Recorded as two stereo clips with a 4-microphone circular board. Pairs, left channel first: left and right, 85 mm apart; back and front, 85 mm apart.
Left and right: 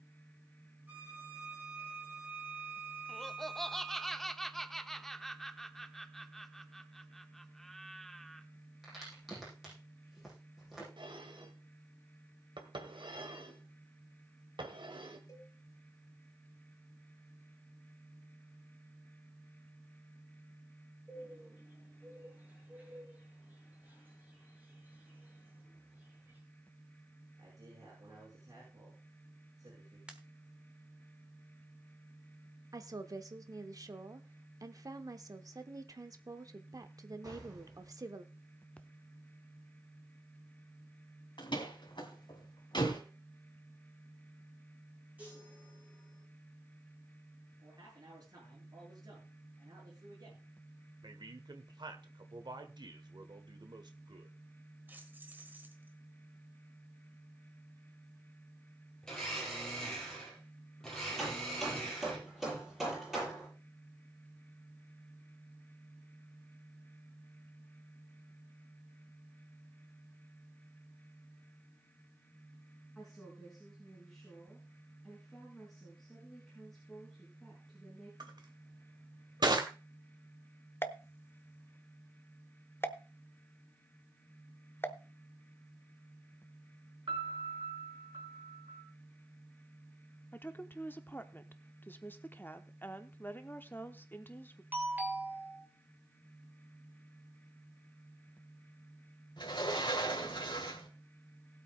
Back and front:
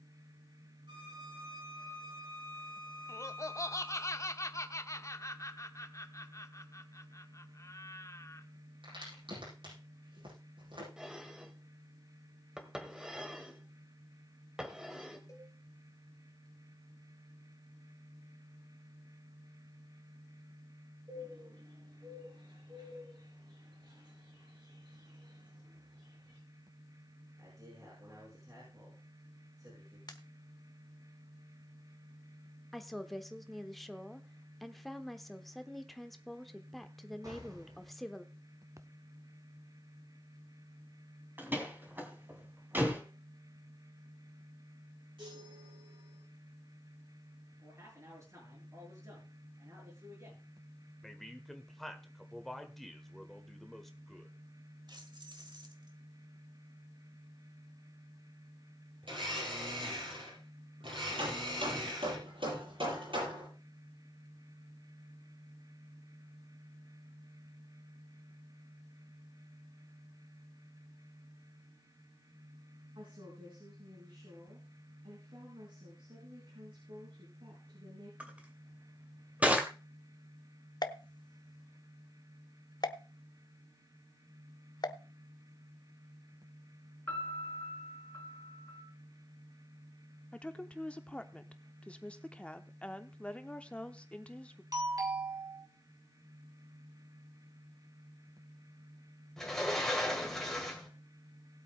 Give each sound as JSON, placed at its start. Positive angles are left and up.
{"t": 0.9, "sound": "a violin", "azimuth_deg": -20, "distance_m": 5.0}
{"t": 3.1, "sound": "laughter", "azimuth_deg": 175, "distance_m": 0.9}
{"t": 8.8, "sound": "a crack", "azimuth_deg": -5, "distance_m": 7.5}
{"t": 11.0, "sound": "dishes clattering", "azimuth_deg": -80, "distance_m": 1.6}
{"t": 15.3, "sound": "a cowbell", "azimuth_deg": 135, "distance_m": 2.5}
{"t": 21.1, "sound": "a bird", "azimuth_deg": -20, "distance_m": 5.5}
{"t": 27.4, "sound": "a man speaking", "azimuth_deg": -45, "distance_m": 6.5}
{"t": 30.1, "sound": "a pop", "azimuth_deg": -165, "distance_m": 1.1}
{"t": 32.7, "sound": "a woman speaking", "azimuth_deg": -90, "distance_m": 1.0}
{"t": 37.2, "sound": "an explosion", "azimuth_deg": -45, "distance_m": 8.5}
{"t": 38.8, "sound": "a splash", "azimuth_deg": 20, "distance_m": 0.6}
{"t": 41.4, "sound": "a door slam", "azimuth_deg": 65, "distance_m": 3.0}
{"t": 45.2, "sound": "a chime", "azimuth_deg": -15, "distance_m": 7.5}
{"t": 47.5, "sound": "a man speaking", "azimuth_deg": -50, "distance_m": 6.5}
{"t": 51.0, "sound": "a man speaking", "azimuth_deg": -95, "distance_m": 1.4}
{"t": 54.9, "sound": "keys jangling", "azimuth_deg": -25, "distance_m": 1.5}
{"t": 59.0, "sound": "a blender", "azimuth_deg": 5, "distance_m": 4.5}
{"t": 61.2, "sound": "hammering", "azimuth_deg": -5, "distance_m": 9.5}
{"t": 73.0, "sound": "a woman speaking", "azimuth_deg": 5, "distance_m": 4.5}
{"t": 78.2, "sound": "crushing", "azimuth_deg": -70, "distance_m": 2.0}
{"t": 80.8, "sound": "a pop", "azimuth_deg": 150, "distance_m": 0.7}
{"t": 87.1, "sound": "a piano", "azimuth_deg": -115, "distance_m": 3.0}
{"t": 90.3, "sound": "a woman speaking", "azimuth_deg": 125, "distance_m": 0.8}
{"t": 94.7, "sound": "a doorbell", "azimuth_deg": -30, "distance_m": 3.0}
{"t": 99.4, "sound": "a sliding door", "azimuth_deg": 95, "distance_m": 2.5}